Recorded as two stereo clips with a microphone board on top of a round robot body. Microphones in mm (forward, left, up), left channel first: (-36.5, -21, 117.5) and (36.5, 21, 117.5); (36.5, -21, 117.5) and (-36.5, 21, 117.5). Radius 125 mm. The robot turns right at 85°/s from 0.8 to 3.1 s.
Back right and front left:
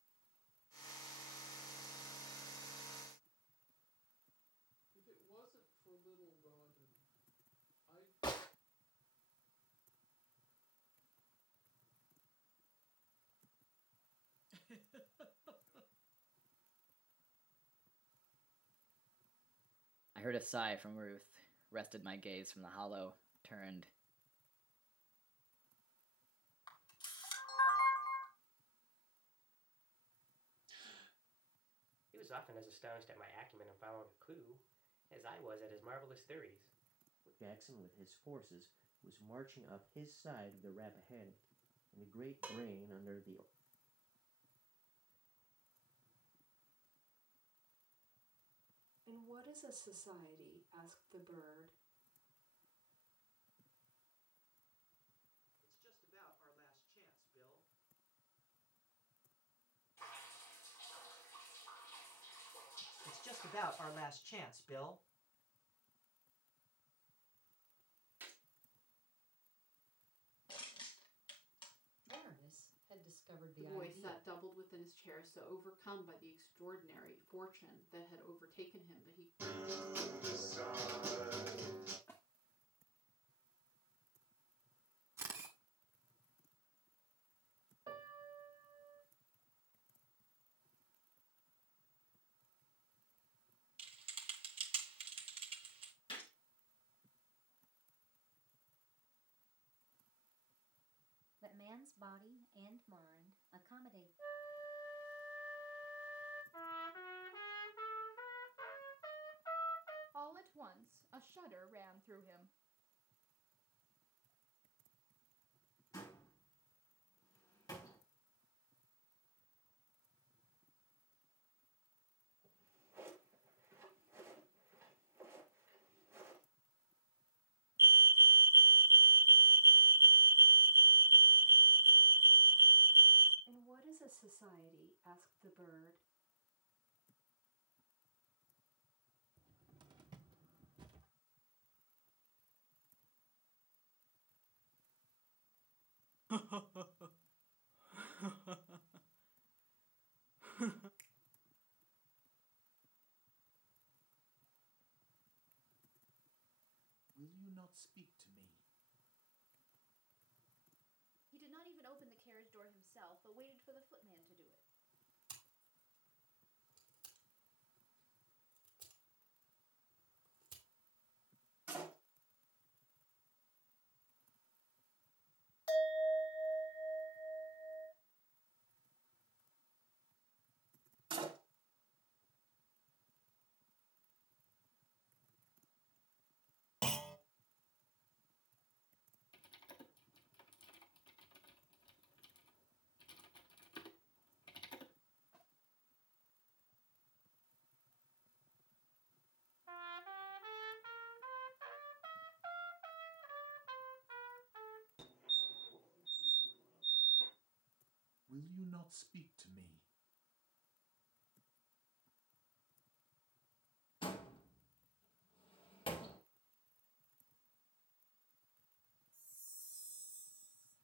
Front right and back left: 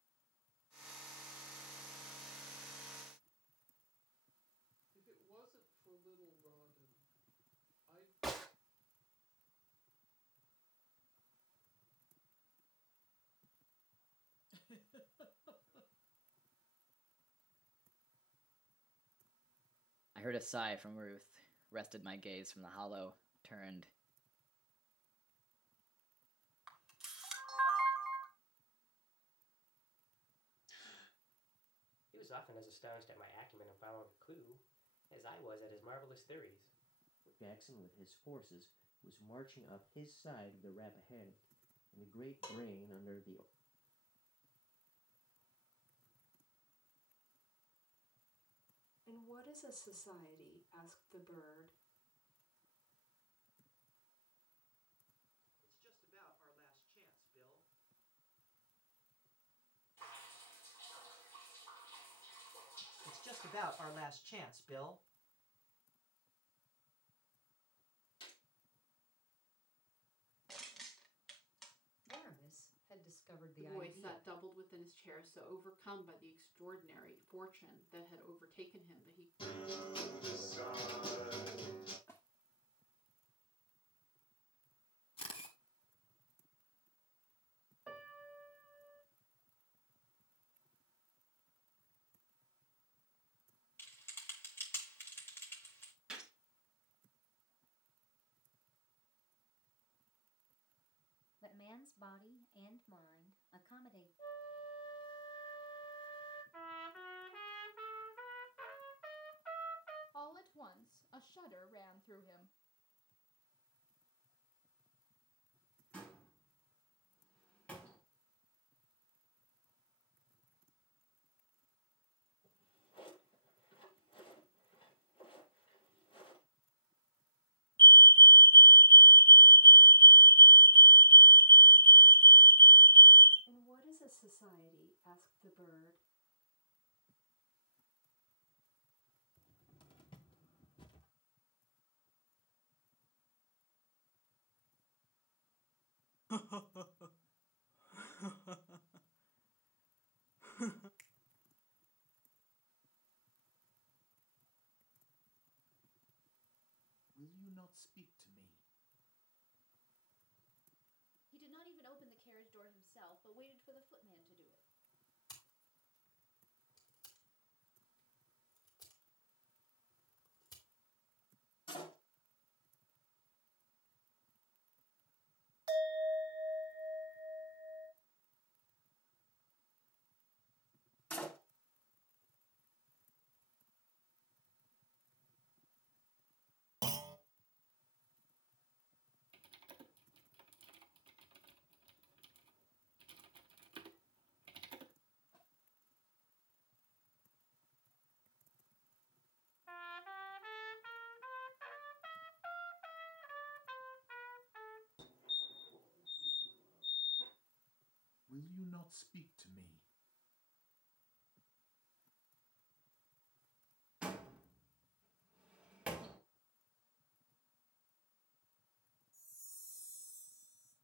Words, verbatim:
If it wasn't for little Robin, I... I heard a sigh from Ruth, rested my gaze from the hollow, turned. He was often as astonished at my acumen in following a clue as I was at his marvelous theories. Jackson, with his forces, was marching up his side of the Rappahannock, and the great brain under the... And what is a society? Asked the bird. It's just about our last chance, Bill. It's just about our last chance, Bill. Aramis had discovered the, the boy idea. Sat doubled within his chair, so overcome by the extraordinary fortune that had overtaken him that he... But man's body and mind accommodate. All at once, a shudder ran through him. A society? Asked the bird. Will you not speak to me? He did not even open the carriage door himself, but waited for the footman to do it. Will you not speak to me?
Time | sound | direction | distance
4.9 | a woman speaking | 135° right | 4 m
8.2 | a gunshot | 120° right | 2 m
14.5 | a giggle | 60° right | 1.6 m
20.1 | a man speaking | 85° left | 0.8 m
26.7 | a camera shutter | 125° right | 3.5 m
30.7 | a gasp | 10° left | 3.5 m
32.1 | a man speaking | 45° right | 3.5 m
37.4 | a man speaking | 25° right | 1.2 m
42.4 | dishes clattering | 40° right | 2.5 m
49.1 | a woman speaking | 5° left | 3.5 m
55.6 | a man speaking | 95° right | 7.5 m
60.0 | dripping | 90° right | 7.5 m
63.0 | a man speaking | 95° right | 6.5 m
68.2 | a gunshot | 40° right | 3 m
70.5 | crushing | 120° right | 2.5 m
72.1 | a woman speaking | 20° left | 4 m
73.6 | a woman speaking | 100° right | 6.5 m
79.4 | a guitar | 40° right | 6.5 m
82.1 | a splash | 90° right | 2.5 m
85.2 | a camera shutter | 25° right | 1.1 m
87.9 | a piano | 70° left | 1.0 m
93.8 | typing on a keyboard | 35° left | 0.8 m
96.1 | a gunshot | 130° right | 2.5 m
101.4 | a woman speaking | 5° right | 2 m
104.2 | a flute | 45° right | 7.5 m
106.5 | a trumpet | 110° right | 4 m
110.1 | a woman speaking | 20° right | 1.4 m
115.9 | a door slam | 105° right | 5.5 m
122.4 | a drawer | 30° right | 6.5 m
127.8 | a fire alarm | 15° left | 1.6 m
133.5 | a woman speaking | 45° right | 7 m
139.4 | a cupboard door | 5° right | 0.6 m
146.3 | laughter | 15° right | 1.0 m
151.0 | a finger snap | 55° left | 1.4 m
157.1 | a man speaking | 10° left | 1.8 m
161.3 | a woman speaking | 30° right | 2.5 m
165.3 | scissors | 10° left | 4 m
171.7 | a door slam | 45° right | 7.5 m
175.7 | a bell | 170° right | 2.5 m
181.1 | a door slam | 40° left | 2.5 m
186.8 | a clunk | 130° left | 1.0 m
189.3 | typing on a keyboard | 175° left | 0.8 m
195.3 | a splash | 55° right | 5.5 m
199.7 | a trumpet | 45° left | 1.9 m
205.0 | a fire alarm | 55° right | 5.5 m
208.3 | a man speaking | straight ahead | 1.5 m
214.0 | a door slam | 130° right | 1.9 m
219.1 | a chime | 75° right | 3 m